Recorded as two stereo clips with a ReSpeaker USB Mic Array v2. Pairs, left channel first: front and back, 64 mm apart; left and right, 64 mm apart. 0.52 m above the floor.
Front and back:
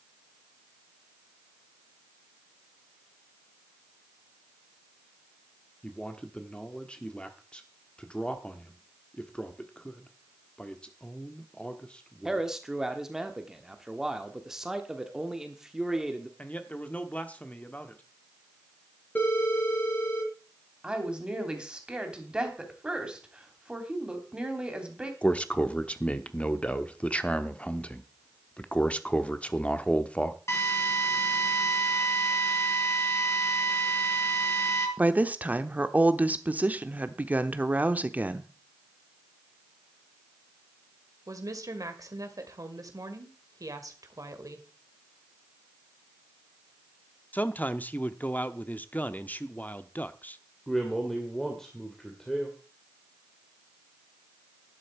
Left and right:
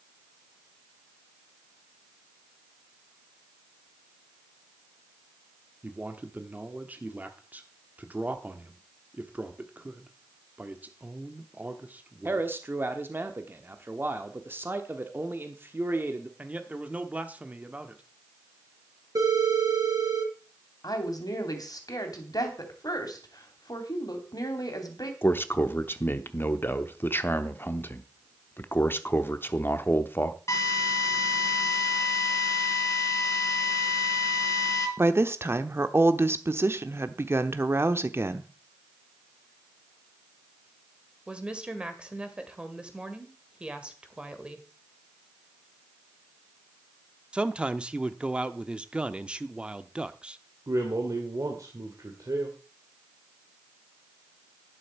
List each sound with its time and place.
5.8 s a man speaking: 60° right, 1.3 m
12.2 s a man speaking: 100° right, 1.2 m
16.4 s a man speaking: 45° right, 1.1 m
19.1 s a phone ringing: 60° right, 6.5 m
20.8 s a woman speaking: 105° left, 3 m
25.2 s a man speaking: 60° left, 0.9 m
30.5 s a drill: 45° left, 4 m
35.0 s a woman speaking: 125° right, 0.9 m
41.3 s a woman speaking: 165° right, 1.7 m
47.3 s a man speaking: 35° right, 0.7 m
50.7 s a man speaking: 80° right, 2 m